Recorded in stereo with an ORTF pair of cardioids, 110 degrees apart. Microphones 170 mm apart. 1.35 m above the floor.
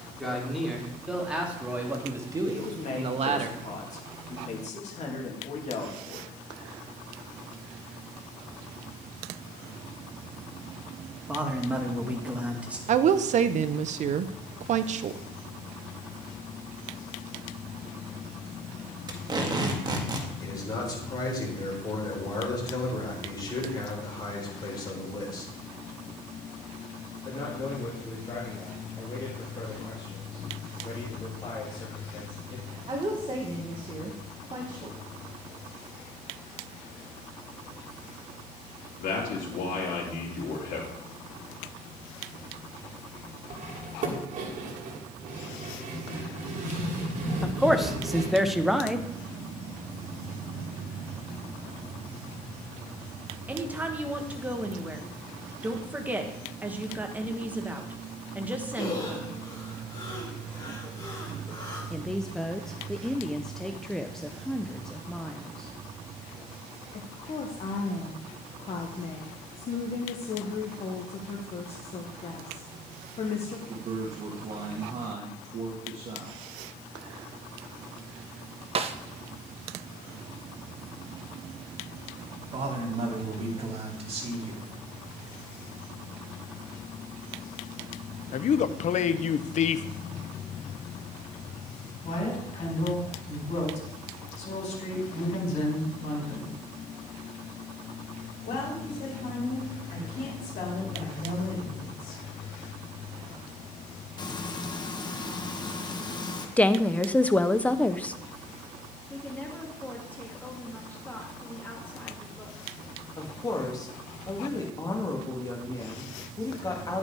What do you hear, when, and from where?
0.2 s a man speaking: straight ahead, 3 m; by 3.5 s 45° right, 1.4 m
2.5 s a man speaking: 45° left, 2.5 m
11.3 s a man speaking: 10° right, 2 m
12.9 s a woman speaking: 50° right, 0.7 m
19.1 s tape being pulled: 25° right, 1.7 m
20.4 s a man speaking: 25° left, 4.5 m
27.2 s a man speaking: 30° left, 2 m
32.9 s a woman speaking: 30° right, 1.7 m
39.0 s a man speaking: 60° left, 2.5 m
43.5 s cutlery clinking: 50° right, 2.5 m
47.4 s a man speaking: straight ahead, 0.9 m
53.5 s a woman speaking: 10° right, 1.5 m
58.8 s breathing: 20° left, 5.5 m
61.9 s a woman speaking: 5° left, 0.6 m
66.9 s a woman speaking: 40° left, 1.2 m
73.7 s a man speaking: 40° right, 1.9 m
78.8 s a snare drum: 40° right, 0.8 m
82.5 s a man speaking: 40° right, 3 m
88.3 s a man speaking: 50° left, 0.6 m
92.0 s a woman speaking: 45° left, 5 m
98.4 s a woman speaking: 55° left, 3.5 m
104.2 s frying: 25° left, 1.3 m
106.6 s a woman speaking: 10° left, 0.6 m
109.1 s a woman speaking: 10° left, 2.5 m
113.2 s a woman speaking: 20° left, 2 m